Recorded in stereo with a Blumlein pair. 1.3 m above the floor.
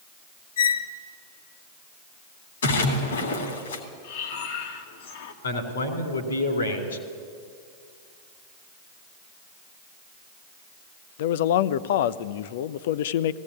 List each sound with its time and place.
0.6 s a squeak: 60° left, 1.4 m
2.6 s a splash: 65° left, 3 m
4.0 s breathing: 55° left, 2 m
5.4 s a man speaking: 70° left, 3.5 m
11.2 s a man speaking: 55° left, 0.7 m